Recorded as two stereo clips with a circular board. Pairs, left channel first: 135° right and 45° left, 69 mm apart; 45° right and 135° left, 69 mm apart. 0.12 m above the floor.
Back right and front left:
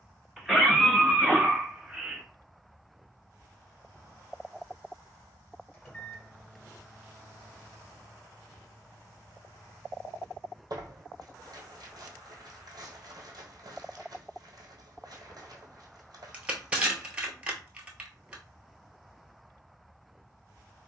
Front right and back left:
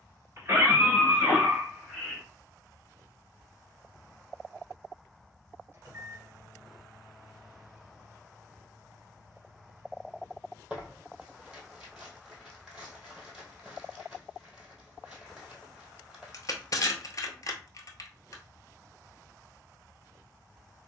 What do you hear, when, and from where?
0.4 s a scream: 135° left, 1.6 m; by 2.2 s 10° right, 1.4 m
5.7 s a microwave: 160° left, 1.6 m
10.7 s tearing paper: 60° left, 1.2 m
16.3 s crushing: 25° right, 0.7 m